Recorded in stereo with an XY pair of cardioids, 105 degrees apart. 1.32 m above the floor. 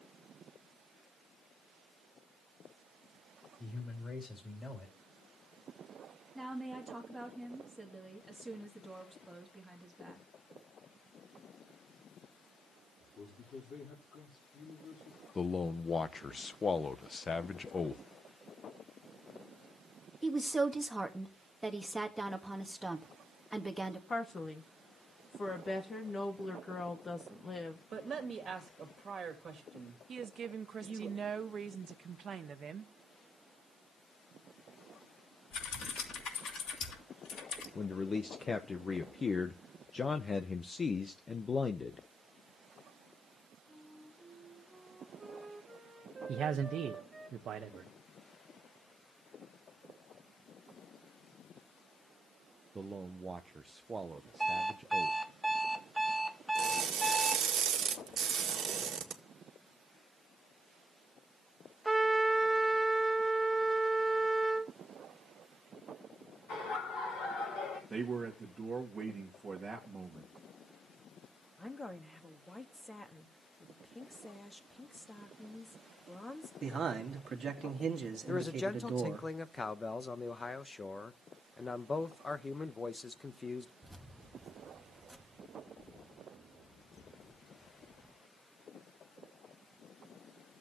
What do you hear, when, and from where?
3.6 s a man speaking: 35° left, 3.5 m
6.3 s a woman speaking: 10° right, 2 m
13.0 s a man speaking: 60° left, 3.5 m
15.3 s a man speaking: 35° left, 1.0 m
20.2 s a woman speaking: 15° right, 1.6 m
24.1 s a woman speaking: 35° left, 1.4 m
27.9 s a man speaking: 45° right, 2.5 m
30.1 s a woman speaking: 50° right, 1.2 m
35.5 s typing on a keyboard: 70° left, 5.5 m
37.8 s a man speaking: 35° left, 0.8 m
43.7 s a flute: 15° right, 2 m
46.3 s a man speaking: 55° right, 1.0 m
52.8 s a man speaking: 25° right, 0.7 m
54.4 s an alarm clock: 10° right, 1.5 m
56.5 s crushing: 60° right, 1.8 m
61.9 s a trumpet: 10° right, 0.8 m
66.5 s laughter: 55° left, 5 m
67.9 s a man speaking: 30° right, 2.0 m
71.6 s a woman speaking: 20° left, 1.8 m
76.6 s a man speaking: 45° right, 2 m
78.3 s a man speaking: 30° left, 0.8 m
83.8 s keys jangling: 10° right, 1.6 m